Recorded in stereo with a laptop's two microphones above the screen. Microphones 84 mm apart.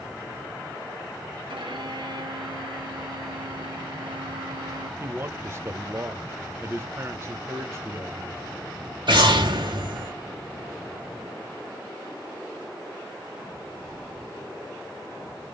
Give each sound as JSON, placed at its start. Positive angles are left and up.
{"t": 1.5, "sound": "a violin", "side_deg": -85, "distance_m": 1.1}
{"t": 5.0, "sound": "a man speaking", "side_deg": -30, "distance_m": 0.7}
{"t": 9.1, "sound": "an explosion", "side_deg": -70, "distance_m": 1.8}